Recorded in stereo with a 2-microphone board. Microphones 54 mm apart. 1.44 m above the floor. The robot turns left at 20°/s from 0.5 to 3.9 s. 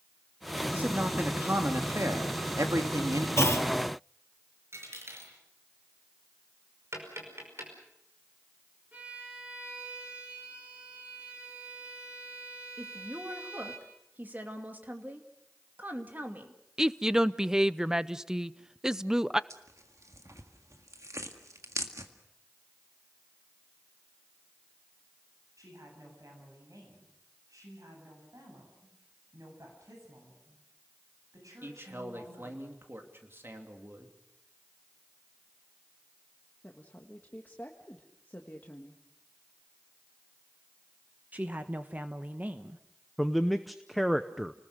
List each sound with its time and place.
0.7 s a man speaking: 30° right, 2.5 m; by 3.3 s 80° right, 2.5 m
3.4 s a clunk: 60° left (ahead or behind), 1.3 m
4.7 s a dropped coin: 50° right (ahead or behind), 5.5 m
6.9 s tapping: 60° right (ahead or behind), 5.5 m
8.9 s a violin: 30° right (ahead or behind), 5 m
12.8 s a woman speaking: 35° right (ahead or behind), 2.5 m
16.8 s a woman speaking: 10° right (ahead or behind), 0.6 m
19.5 s tearing paper: 70° right (ahead or behind), 1.8 m
25.6 s a woman speaking: 85° right, 8.5 m
31.6 s a man speaking: 45° right (ahead or behind), 3 m
36.6 s a woman speaking: 30° left (ahead or behind), 1.6 m
41.3 s a woman speaking: 30° right (ahead or behind), 0.9 m
43.2 s a man speaking: centre (ahead or behind), 0.7 m